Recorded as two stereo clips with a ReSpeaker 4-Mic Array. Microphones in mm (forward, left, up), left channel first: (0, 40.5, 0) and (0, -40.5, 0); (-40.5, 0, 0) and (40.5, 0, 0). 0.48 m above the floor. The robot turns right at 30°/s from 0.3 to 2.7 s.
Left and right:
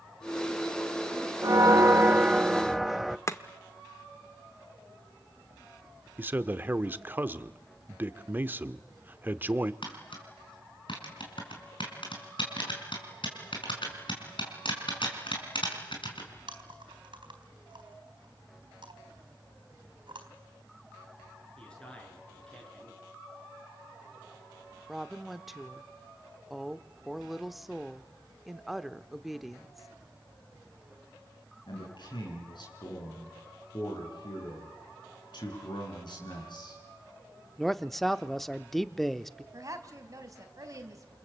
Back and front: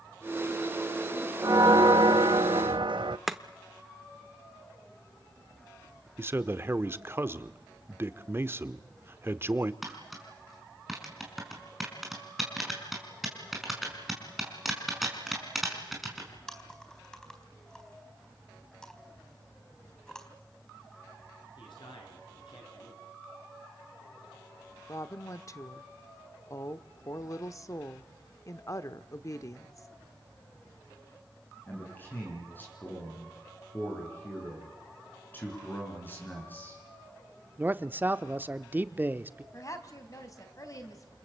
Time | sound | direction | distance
1.4 | a bell | 40° right | 0.6 m
3.3 | chopping | 85° left | 1.0 m
6.2 | a man speaking | 35° right | 0.9 m
9.8 | tapping | 90° left | 5 m
16.5 | chewing | 100° right | 4 m
21.6 | a man speaking | 170° left | 7 m
24.9 | a woman speaking | 175° right | 0.9 m
31.7 | a man speaking | 115° left | 6.5 m
37.6 | a man speaking | 5° left | 0.8 m
39.5 | a woman speaking | 135° right | 3 m